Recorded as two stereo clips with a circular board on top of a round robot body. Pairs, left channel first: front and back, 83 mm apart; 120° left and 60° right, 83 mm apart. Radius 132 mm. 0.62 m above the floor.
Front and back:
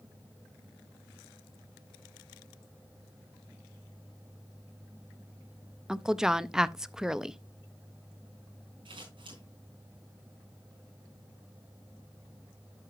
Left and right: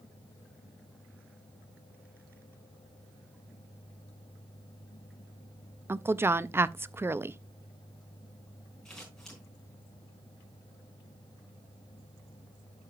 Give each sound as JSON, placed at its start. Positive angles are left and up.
{"t": 5.9, "sound": "a woman speaking", "azimuth_deg": -100, "distance_m": 0.6}
{"t": 8.8, "sound": "scissors", "azimuth_deg": -160, "distance_m": 4.0}